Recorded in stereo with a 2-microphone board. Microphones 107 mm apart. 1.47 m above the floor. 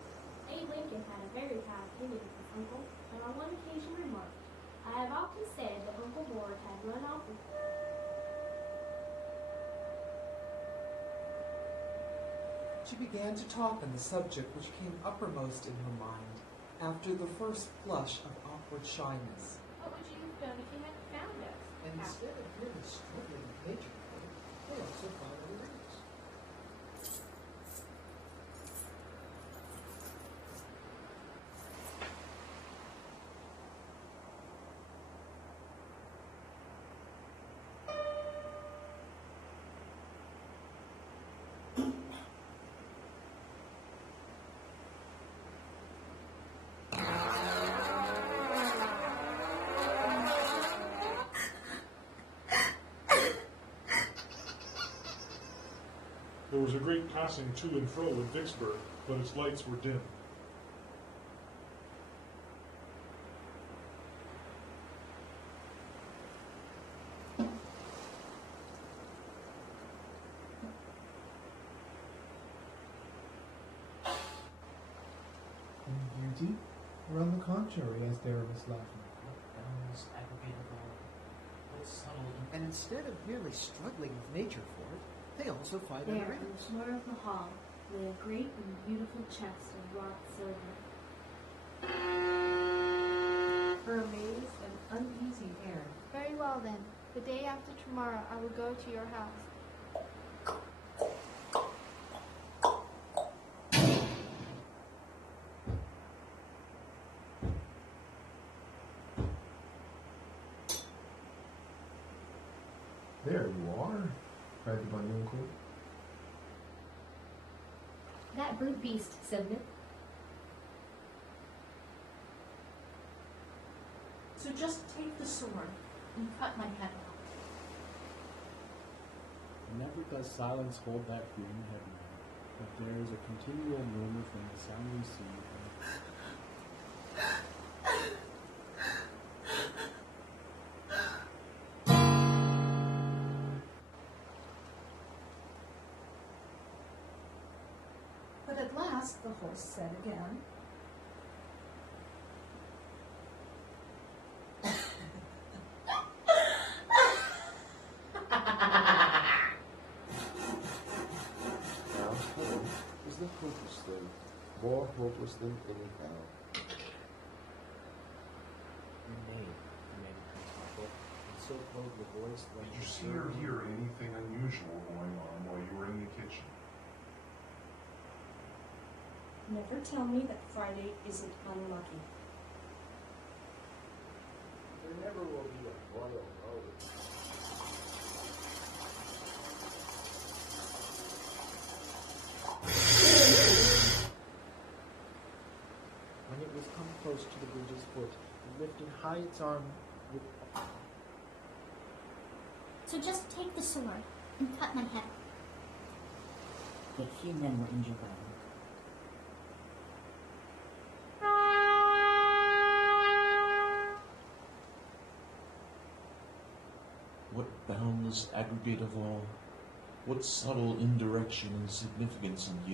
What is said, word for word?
Abe Lincoln had a very high opinion of his uncle, and on one occasion remarked, "I have often said that Uncle Mort had run off with She began to talk on the subject which came uppermost in her mind after the first flush of awkward shyness. What would you have done if you hadn't found us? And instead of really struggling with nature, they also found other ways. There was a great passing to and fro in Vicksburg, but its lights were dim. In beauty, or on the contrary, as Aramis laughing. What boundless aggregate of all, what subtle... And instead of merely struggling with nature for it, they also find there, in the corner of the hall, lay a great and beautiful chest of wrought silver. Her amazed and uneasy air. Very well, then. The day after tomorrow, I will go to your house. There you are, cried the bunny uncle. That brute beast, said Nip. So just take the sword and cut my head off. Never does silence hold that green head now, but there is a continual murmur from the sounding sea. But at last the horse said again, is the hopeless thing, more hopeless than anyhow. Nay, demanded Prince Michael, and so clothed the voice that Did you see or hear anything unusual going on while you were in the kitchen? Never tell me that Friday isn't unlucky. There never will be a royal road. When it was come close to the bridge's foot, it lifted high its arm with... So just take the sword and cut my head. But few men were injured by them. What boundless aggregate of all, what subtle indirection and significance in you.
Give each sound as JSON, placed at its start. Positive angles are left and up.
{"t": 0.5, "sound": "a woman speaking", "side_deg": -30, "distance_m": 2.5}
{"t": 7.5, "sound": "a flute", "side_deg": 55, "distance_m": 1.1}
{"t": 12.9, "sound": "a woman speaking", "side_deg": 45, "distance_m": 0.8}
{"t": 19.8, "sound": "a woman speaking", "side_deg": 5, "distance_m": 1.9}
{"t": 21.8, "sound": "a man speaking", "side_deg": -80, "distance_m": 1.3}
{"t": 27.0, "sound": "keys jangling", "side_deg": 5, "distance_m": 0.7}
{"t": 32.0, "sound": "a cupboard door", "side_deg": 25, "distance_m": 1.5}
{"t": 37.9, "sound": "a piano", "side_deg": 25, "distance_m": 1.5}
{"t": 41.8, "sound": "a splash", "side_deg": -30, "distance_m": 2.0}
{"t": 46.9, "sound": "a zipper", "side_deg": -25, "distance_m": 0.6}
{"t": 51.3, "sound": "crying", "side_deg": 20, "distance_m": 0.5}
{"t": 54.2, "sound": "a squeak", "side_deg": 10, "distance_m": 1.0}
{"t": 56.5, "sound": "a man speaking", "side_deg": -75, "distance_m": 0.9}
{"t": 67.4, "sound": "a snare drum", "side_deg": -65, "distance_m": 0.9}
{"t": 70.6, "sound": "a snare drum", "side_deg": 0, "distance_m": 1.6}
{"t": 74.0, "sound": "a snare drum", "side_deg": 15, "distance_m": 2.5}
{"t": 75.9, "sound": "a man speaking", "side_deg": -50, "distance_m": 0.9}
{"t": 79.2, "sound": "a man speaking", "side_deg": 10, "distance_m": 2.5}
{"t": 82.5, "sound": "a man speaking", "side_deg": -15, "distance_m": 0.5}
{"t": 86.0, "sound": "a woman speaking", "side_deg": -10, "distance_m": 2.0}
{"t": 91.8, "sound": "a violin", "side_deg": 30, "distance_m": 0.6}
{"t": 93.8, "sound": "a woman speaking", "side_deg": 5, "distance_m": 2.5}
{"t": 96.1, "sound": "a woman speaking", "side_deg": 10, "distance_m": 0.6}
{"t": 100.0, "sound": "ticking", "side_deg": 25, "distance_m": 0.9}
{"t": 103.7, "sound": "an explosion", "side_deg": 20, "distance_m": 3.0}
{"t": 105.7, "sound": "a thud", "side_deg": -20, "distance_m": 2.5}
{"t": 110.7, "sound": "cutlery clinking", "side_deg": -45, "distance_m": 1.4}
{"t": 113.2, "sound": "a man speaking", "side_deg": 10, "distance_m": 0.7}
{"t": 118.3, "sound": "a woman speaking", "side_deg": -5, "distance_m": 1.7}
{"t": 124.4, "sound": "a woman speaking", "side_deg": 30, "distance_m": 1.4}
{"t": 129.7, "sound": "a man speaking", "side_deg": 55, "distance_m": 0.6}
{"t": 135.8, "sound": "crying", "side_deg": -10, "distance_m": 2.5}
{"t": 141.9, "sound": "a guitar", "side_deg": -40, "distance_m": 1.0}
{"t": 148.5, "sound": "a woman speaking", "side_deg": -30, "distance_m": 1.1}
{"t": 154.6, "sound": "a giggle", "side_deg": -35, "distance_m": 1.7}
{"t": 160.1, "sound": "sawing", "side_deg": -85, "distance_m": 0.9}
{"t": 161.9, "sound": "a man speaking", "side_deg": -60, "distance_m": 0.7}
{"t": 166.5, "sound": "a dropped coin", "side_deg": -10, "distance_m": 2.5}
{"t": 169.1, "sound": "a man speaking", "side_deg": -40, "distance_m": 0.9}
{"t": 172.6, "sound": "a man speaking", "side_deg": -15, "distance_m": 2.5}
{"t": 179.5, "sound": "a woman speaking", "side_deg": 90, "distance_m": 1.0}
{"t": 184.8, "sound": "a man speaking", "side_deg": -35, "distance_m": 1.7}
{"t": 186.8, "sound": "boiling", "side_deg": -35, "distance_m": 1.0}
{"t": 192.6, "sound": "breathing", "side_deg": -20, "distance_m": 0.5}
{"t": 196.3, "sound": "a man speaking", "side_deg": -10, "distance_m": 0.5}
{"t": 200.6, "sound": "a thud", "side_deg": 25, "distance_m": 2.5}
{"t": 202.9, "sound": "a woman speaking", "side_deg": 45, "distance_m": 0.7}
{"t": 207.0, "sound": "a man speaking", "side_deg": -70, "distance_m": 0.7}
{"t": 211.2, "sound": "a trumpet", "side_deg": -5, "distance_m": 0.7}
{"t": 217.3, "sound": "a man speaking", "side_deg": -60, "distance_m": 0.8}